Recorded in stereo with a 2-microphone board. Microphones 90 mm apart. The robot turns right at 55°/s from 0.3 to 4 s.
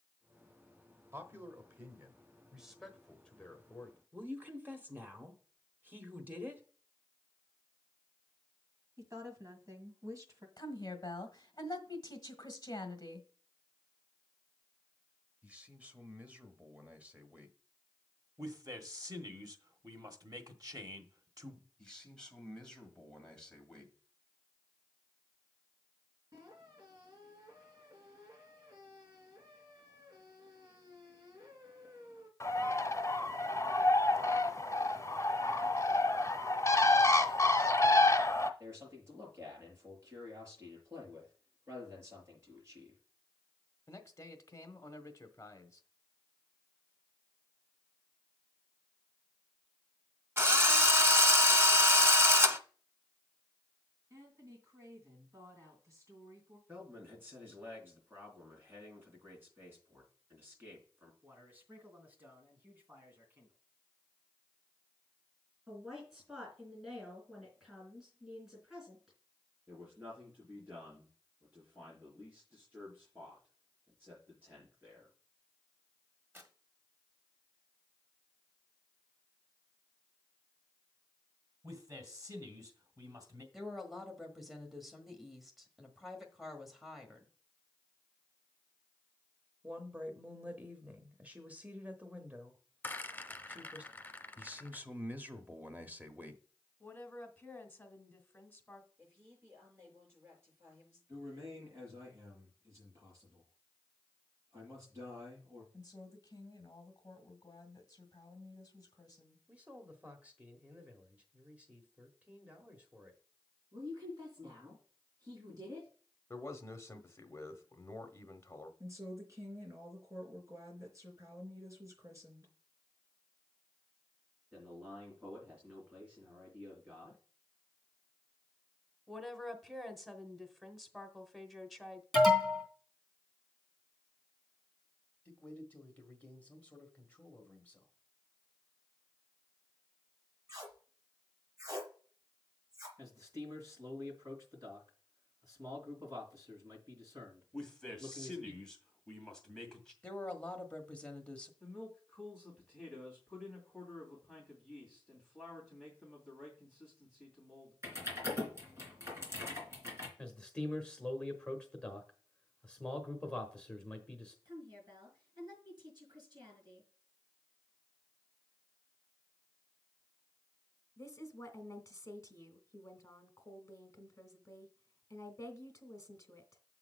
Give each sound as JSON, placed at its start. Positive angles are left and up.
{"t": 1.1, "sound": "a man speaking", "side_deg": -30, "distance_m": 1.2}
{"t": 4.1, "sound": "a woman speaking", "side_deg": -20, "distance_m": 1.2}
{"t": 9.0, "sound": "a woman speaking", "side_deg": -40, "distance_m": 1.8}
{"t": 10.6, "sound": "a woman speaking", "side_deg": 45, "distance_m": 1.5}
{"t": 15.4, "sound": "a man speaking", "side_deg": -15, "distance_m": 1.0}
{"t": 18.4, "sound": "a man speaking", "side_deg": -45, "distance_m": 1.2}
{"t": 21.8, "sound": "a man speaking", "side_deg": 10, "distance_m": 2.0}
{"t": 26.3, "sound": "a squeak", "side_deg": -45, "distance_m": 2.5}
{"t": 32.4, "sound": "a bird", "side_deg": 35, "distance_m": 0.8}
{"t": 38.6, "sound": "a man speaking", "side_deg": -35, "distance_m": 6.0}
{"t": 43.9, "sound": "a man speaking", "side_deg": 35, "distance_m": 1.3}
{"t": 50.4, "sound": "a drill", "side_deg": -30, "distance_m": 0.7}
{"t": 54.1, "sound": "a woman speaking", "side_deg": -35, "distance_m": 3.0}
{"t": 56.7, "sound": "a man speaking", "side_deg": -20, "distance_m": 4.0}
{"t": 61.2, "sound": "a man speaking", "side_deg": -20, "distance_m": 3.0}
{"t": 65.7, "sound": "a woman speaking", "side_deg": -5, "distance_m": 3.5}
{"t": 69.7, "sound": "a man speaking", "side_deg": -20, "distance_m": 4.0}
{"t": 76.3, "sound": "tearing paper", "side_deg": -25, "distance_m": 1.3}
{"t": 81.6, "sound": "a man speaking", "side_deg": -40, "distance_m": 2.0}
{"t": 83.5, "sound": "a woman speaking", "side_deg": 0, "distance_m": 1.4}
{"t": 89.6, "sound": "a woman speaking", "side_deg": -15, "distance_m": 1.0}
{"t": 92.8, "sound": "a rattle", "side_deg": 20, "distance_m": 0.7}
{"t": 94.4, "sound": "a man speaking", "side_deg": -20, "distance_m": 0.9}
{"t": 96.8, "sound": "a woman speaking", "side_deg": 15, "distance_m": 1.1}
{"t": 99.0, "sound": "a woman speaking", "side_deg": -25, "distance_m": 6.5}
{"t": 101.1, "sound": "a man speaking", "side_deg": -35, "distance_m": 6.0}
{"t": 105.7, "sound": "a woman speaking", "side_deg": 40, "distance_m": 2.5}
{"t": 109.5, "sound": "a man speaking", "side_deg": -15, "distance_m": 1.4}
{"t": 113.7, "sound": "a woman speaking", "side_deg": -45, "distance_m": 3.5}
{"t": 116.3, "sound": "a man speaking", "side_deg": 30, "distance_m": 1.1}
{"t": 118.8, "sound": "a woman speaking", "side_deg": -35, "distance_m": 3.5}
{"t": 124.5, "sound": "a man speaking", "side_deg": -15, "distance_m": 3.5}
{"t": 129.1, "sound": "a woman speaking", "side_deg": 0, "distance_m": 1.2}
{"t": 132.1, "sound": "an alarm", "side_deg": 0, "distance_m": 3.5}
{"t": 135.2, "sound": "a man speaking", "side_deg": 20, "distance_m": 1.7}
{"t": 140.5, "sound": "tape being pulled", "side_deg": -40, "distance_m": 2.5}
{"t": 143.0, "sound": "a man speaking", "side_deg": -40, "distance_m": 3.0}
{"t": 147.5, "sound": "a man speaking", "side_deg": 10, "distance_m": 2.5}
{"t": 150.0, "sound": "a woman speaking", "side_deg": 15, "distance_m": 1.2}
{"t": 151.6, "sound": "a man speaking", "side_deg": 0, "distance_m": 2.5}
{"t": 157.8, "sound": "typing on a keyboard", "side_deg": -30, "distance_m": 3.5}
{"t": 160.2, "sound": "a man speaking", "side_deg": 10, "distance_m": 1.2}
{"t": 164.4, "sound": "a woman speaking", "side_deg": -50, "distance_m": 5.0}
{"t": 171.0, "sound": "a woman speaking", "side_deg": 35, "distance_m": 1.1}